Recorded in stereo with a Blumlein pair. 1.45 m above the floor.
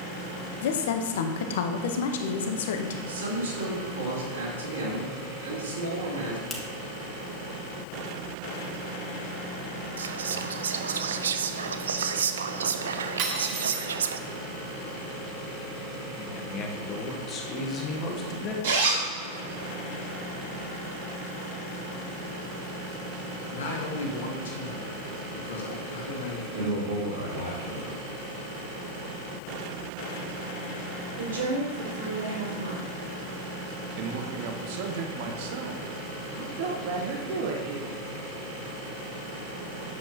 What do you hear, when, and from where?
0.6 s a woman speaking: 55° left, 1.0 m
3.1 s a man speaking: 70° right, 4 m
6.5 s a finger snap: 15° left, 1.8 m
10.0 s whispering: 65° right, 0.6 m
13.2 s cutlery clinking: 45° right, 1.6 m
16.2 s a man speaking: 30° left, 1.6 m
18.6 s a zipper: 65° right, 3 m
23.5 s a man speaking: 60° left, 2 m
26.5 s a man speaking: 70° right, 3 m
31.2 s a woman speaking: 70° right, 3.5 m
34.0 s a man speaking: 50° right, 1.2 m
36.6 s a woman speaking: 50° right, 1.0 m